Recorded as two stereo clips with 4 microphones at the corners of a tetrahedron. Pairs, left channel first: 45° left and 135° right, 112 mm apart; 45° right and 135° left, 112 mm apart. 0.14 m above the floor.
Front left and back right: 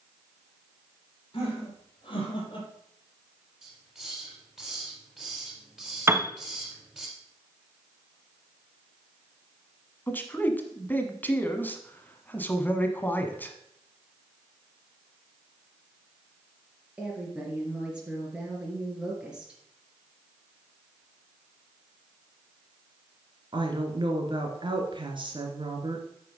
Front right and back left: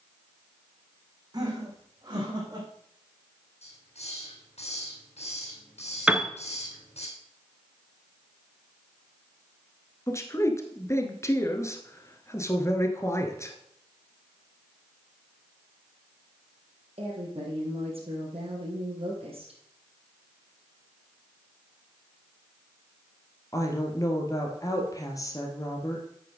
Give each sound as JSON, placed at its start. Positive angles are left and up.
{"t": 1.3, "sound": "laughter", "azimuth_deg": 85, "distance_m": 5.0}
{"t": 3.6, "sound": "a hiss", "azimuth_deg": -50, "distance_m": 4.0}
{"t": 6.1, "sound": "a piano", "azimuth_deg": -165, "distance_m": 0.8}
{"t": 10.1, "sound": "a man speaking", "azimuth_deg": -10, "distance_m": 1.2}
{"t": 17.0, "sound": "a woman speaking", "azimuth_deg": 145, "distance_m": 3.5}
{"t": 23.5, "sound": "a woman speaking", "azimuth_deg": -100, "distance_m": 2.0}